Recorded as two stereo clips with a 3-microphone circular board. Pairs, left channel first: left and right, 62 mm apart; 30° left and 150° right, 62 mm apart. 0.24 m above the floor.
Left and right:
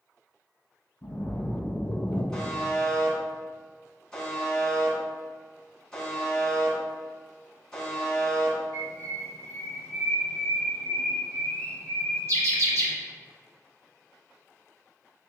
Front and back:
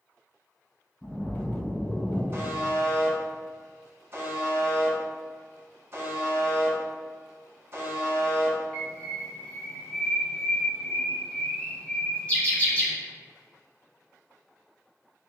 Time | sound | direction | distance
1.0 | a splash | 95° left | 1.1 m
2.3 | a buzzer | 165° left | 1.1 m
8.7 | a bird | 85° left | 1.3 m